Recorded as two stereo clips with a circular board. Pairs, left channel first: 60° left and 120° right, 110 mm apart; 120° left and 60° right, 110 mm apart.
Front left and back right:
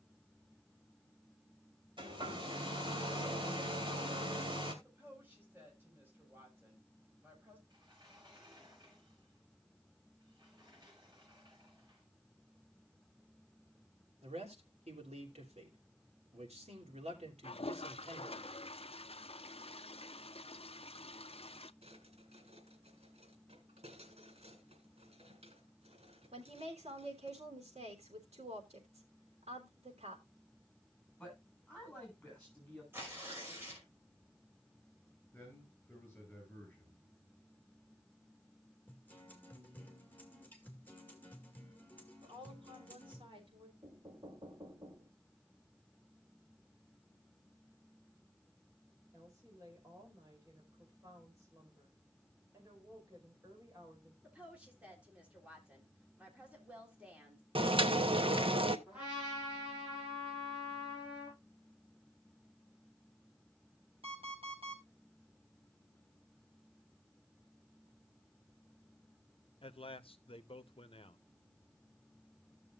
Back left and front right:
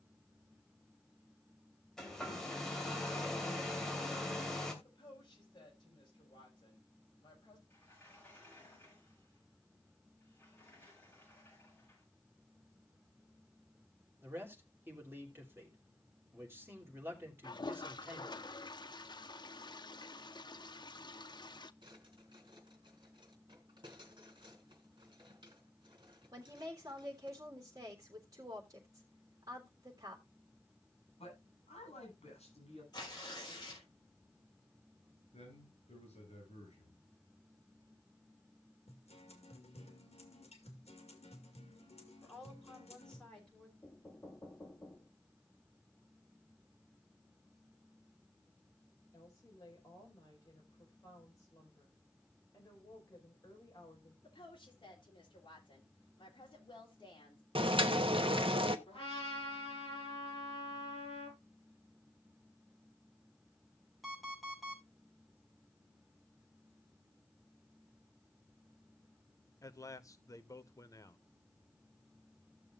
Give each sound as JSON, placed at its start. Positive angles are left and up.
{"t": 2.0, "sound": "a hair dryer", "azimuth_deg": -155, "distance_m": 2.5}
{"t": 4.8, "sound": "a woman speaking", "azimuth_deg": 170, "distance_m": 6.0}
{"t": 7.7, "sound": "a sliding door", "azimuth_deg": -170, "distance_m": 6.0}
{"t": 14.2, "sound": "a man speaking", "azimuth_deg": -130, "distance_m": 3.0}
{"t": 17.4, "sound": "a toilet flushing", "azimuth_deg": 75, "distance_m": 0.5}
{"t": 21.8, "sound": "a drawer", "azimuth_deg": -105, "distance_m": 3.5}
{"t": 26.3, "sound": "a woman speaking", "azimuth_deg": -120, "distance_m": 3.5}
{"t": 31.2, "sound": "a man speaking", "azimuth_deg": 140, "distance_m": 7.5}
{"t": 32.9, "sound": "tearing paper", "azimuth_deg": 170, "distance_m": 5.5}
{"t": 35.3, "sound": "a man speaking", "azimuth_deg": 135, "distance_m": 9.0}
{"t": 38.9, "sound": "a guitar", "azimuth_deg": 135, "distance_m": 2.0}
{"t": 42.2, "sound": "a woman speaking", "azimuth_deg": -160, "distance_m": 6.0}
{"t": 43.8, "sound": "knocking", "azimuth_deg": -170, "distance_m": 1.9}
{"t": 49.1, "sound": "a woman speaking", "azimuth_deg": 175, "distance_m": 5.0}
{"t": 54.2, "sound": "a woman speaking", "azimuth_deg": 160, "distance_m": 3.5}
{"t": 57.5, "sound": "boiling", "azimuth_deg": -90, "distance_m": 0.9}
{"t": 58.9, "sound": "a trumpet", "azimuth_deg": 160, "distance_m": 8.0}
{"t": 64.0, "sound": "an alarm clock", "azimuth_deg": -150, "distance_m": 4.5}
{"t": 69.6, "sound": "a man speaking", "azimuth_deg": 65, "distance_m": 0.8}